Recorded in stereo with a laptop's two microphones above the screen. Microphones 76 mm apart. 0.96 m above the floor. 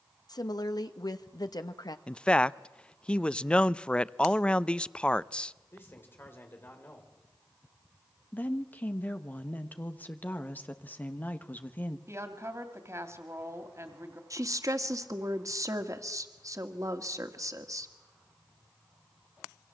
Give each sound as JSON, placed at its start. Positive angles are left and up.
{"t": 0.3, "sound": "a woman speaking", "side_deg": 60, "distance_m": 1.0}
{"t": 2.1, "sound": "a man speaking", "side_deg": 15, "distance_m": 0.5}
{"t": 5.7, "sound": "a man speaking", "side_deg": 30, "distance_m": 3.0}
{"t": 8.3, "sound": "a woman speaking", "side_deg": 25, "distance_m": 1.1}
{"t": 12.1, "sound": "a woman speaking", "side_deg": -40, "distance_m": 2.5}
{"t": 14.3, "sound": "a woman speaking", "side_deg": -45, "distance_m": 1.9}